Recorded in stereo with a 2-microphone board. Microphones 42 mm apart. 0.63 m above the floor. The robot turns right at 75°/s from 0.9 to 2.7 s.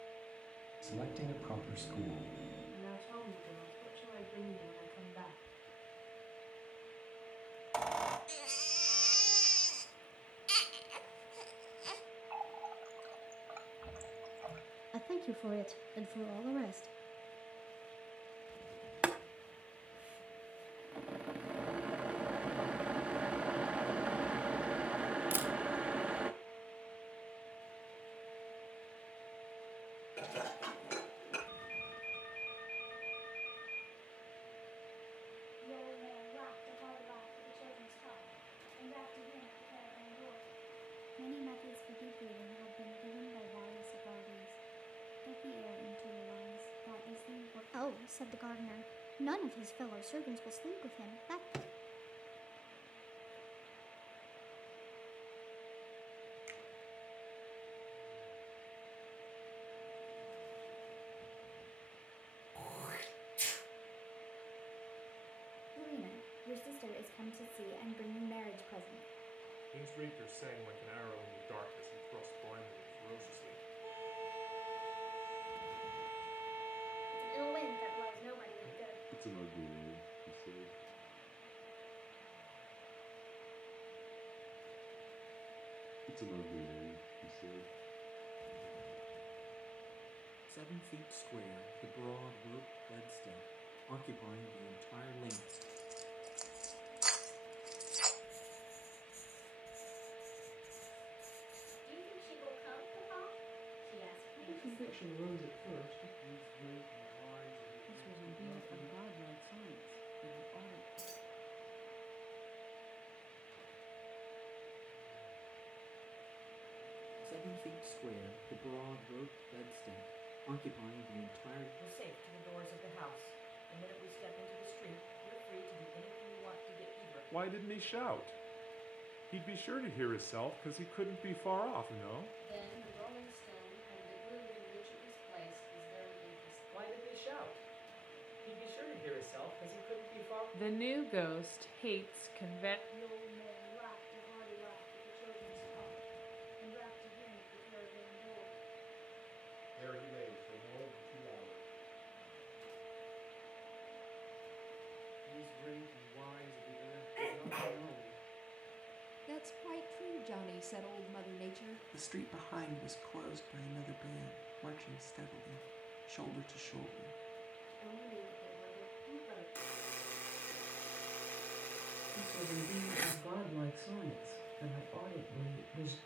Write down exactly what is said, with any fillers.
Selecting a proper school. Now tell me, girls, what shall I bring you when I come back? I thank you for it, and for all the rest. The old man locked the hard lock for the children's talk, and after him the caravan door. Many methods for deep breathing have been given by various authorities. Get the air into your lungs. That is the important. Oh, said the gardener. None of his fellow servants will sleep with him. That. Lorena, your sister is come to see and bring you marriage present. Prince Rieger sang like an arrow in the darkness and thrust blindly and ferociously. It's an ill wind that blows nobody any good. It's an ugly wind, he said. It's an ugly wind, he said. Seven feet square, the broad rope bedstead, occupying the entire length. Do you think she will come, Papa? She asked. The conviction rose at first. These great and wise and this was indeed a godlike science. They were art. Seven feet square, the broad rope bedstead, occupying the entire. We're safe to the doors of the house. The minute we step into the street, we're free to do anything we want to get either. Why didn't he shout? He'd be sure to hear himself, because he couldn't be far off, you know. Then the rolling stone and the wood in which it was placed was very interesting. Why did they shout? He'd be sure to hear himself, because he couldn't be far off. The new ghost hates convention. The old man laughed a hearty laugh at the children's talk, and rapped again at the caravan door. There he lay for more than two hours. These great and wise of the earth did not know. That's quite true, Johnny, said Old Mother Nature. The street behind was closed by another band, marching steadily, shoulder to shoulder. This was indeed a godlike science, and I audibly was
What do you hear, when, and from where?
0.8 s a man speaking: 175° right, 3 m; by 2.4 s 65° right, 3 m
2.7 s a woman speaking: 40° left (ahead or behind), 3 m
5.5 s a squeak: 25° left (ahead or behind), 0.9 m
8.3 s a baby crying: 20° left (ahead or behind), 0.7 m
12.3 s a running tap: 65° right (ahead or behind), 0.8 m
14.9 s a woman speaking: 20° right (ahead or behind), 0.6 m
19.0 s boiling: 30° right (ahead or behind), 0.7 m
25.3 s a camera shutter: 60° right (ahead or behind), 1.1 m
30.2 s dishes clattering: 70° left (ahead or behind), 5.5 m
31.5 s a ringtone: 85° left, 3.5 m
35.6 s a woman speaking: 10° left (ahead or behind), 4.5 m
41.2 s a woman speaking: 50° right (ahead or behind), 1.0 m
47.7 s a woman speaking: 20° right (ahead or behind), 0.5 m
51.5 s a drawer: 5° right (ahead or behind), 0.7 m
56.5 s a finger snap: 70° right (ahead or behind), 1.0 m
62.5 s throat clearing: 55° left (ahead or behind), 2.5 m
65.8 s a woman speaking: 60° left (ahead or behind), 1.6 m
69.7 s a man speaking: 60° right (ahead or behind), 1.8 m
73.8 s a violin: 75° right (ahead or behind), 0.7 m
77.1 s a woman speaking: 40° left (ahead or behind), 2.5 m
79.1 s a man speaking: 55° left (ahead or behind), 0.8 m
86.1 s a man speaking: 20° left (ahead or behind), 1.0 m
90.5 s a man speaking: 50° left (ahead or behind), 1.3 m
95.3 s tearing paper: 15° right (ahead or behind), 0.6 m
98.2 s writing: 65° left (ahead or behind), 6.5 m
101.8 s a woman speaking: 55° left (ahead or behind), 6 m
104.4 s a woman speaking: 10° left (ahead or behind), 1.8 m
106.2 s a man speaking: 55° left (ahead or behind), 4 m
107.9 s a woman speaking: 55° right (ahead or behind), 1.0 m
111.0 s keys jangling: 5° right (ahead or behind), 3.5 m
117.2 s a man speaking: 35° right (ahead or behind), 0.9 m
121.8 s a man speaking: 40° left (ahead or behind), 2.5 m
127.3 s a man speaking: 50° left (ahead or behind), 0.8 m
132.4 s a woman speaking: 20° right (ahead or behind), 3 m
136.7 s a man speaking: 40° right (ahead or behind), 2.5 m
140.5 s a woman speaking: 40° left (ahead or behind), 0.7 m
142.9 s a woman speaking: 60° left (ahead or behind), 6 m
149.8 s a man speaking: 5° left (ahead or behind), 3.5 m
155.3 s a man speaking: 35° right (ahead or behind), 2.5 m
157.2 s a sneeze: 70° left (ahead or behind), 6 m
159.3 s a woman speaking: 10° left (ahead or behind), 1.0 m
161.9 s a woman speaking: 5° left (ahead or behind), 1.6 m
167.7 s a woman speaking: 30° left (ahead or behind), 3.5 m
169.6 s a buzzer: 50° left (ahead or behind), 0.9 m
172.2 s a woman speaking: 60° right (ahead or behind), 1.7 m